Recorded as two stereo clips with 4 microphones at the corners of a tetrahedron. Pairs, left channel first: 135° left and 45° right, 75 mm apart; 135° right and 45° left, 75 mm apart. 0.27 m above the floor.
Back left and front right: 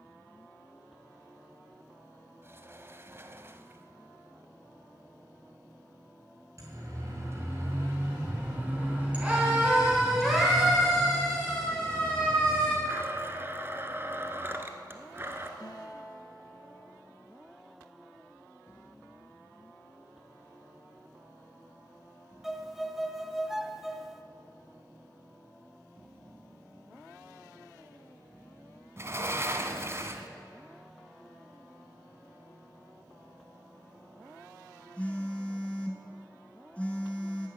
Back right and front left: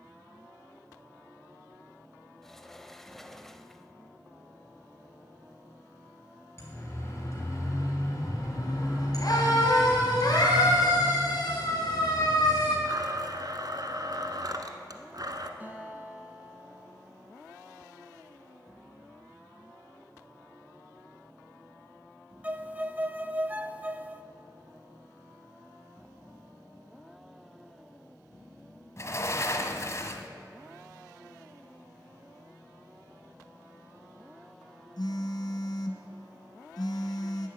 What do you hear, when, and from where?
2.4 s a sliding door: 55° right, 0.6 m
6.6 s a siren: 85° right, 4 m; by 12.8 s 155° right, 4.5 m
12.8 s a blender: 15° left, 1.0 m
15.6 s a guitar: 110° left, 2 m
22.4 s a violin: 30° left, 0.7 m
29.0 s a sliding door: 90° right, 1.0 m
35.0 s a phone buzzing: 150° right, 1.2 m